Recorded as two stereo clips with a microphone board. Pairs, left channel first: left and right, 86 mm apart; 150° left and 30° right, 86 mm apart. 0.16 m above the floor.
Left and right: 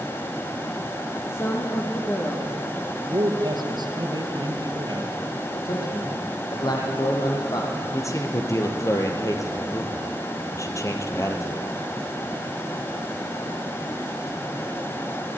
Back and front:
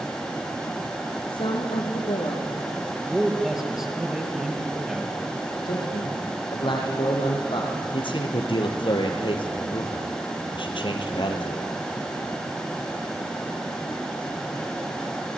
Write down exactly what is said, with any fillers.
Some people would estimate a black woman uh, it seemed to deal very quickly. She changed her attitude.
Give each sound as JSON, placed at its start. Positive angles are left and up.
{"t": 1.3, "sound": "a woman speaking", "azimuth_deg": 145, "distance_m": 5.5}
{"t": 3.0, "sound": "a man speaking", "azimuth_deg": -115, "distance_m": 3.5}
{"t": 5.6, "sound": "a man speaking", "azimuth_deg": 125, "distance_m": 5.5}
{"t": 7.9, "sound": "a man speaking", "azimuth_deg": 140, "distance_m": 3.5}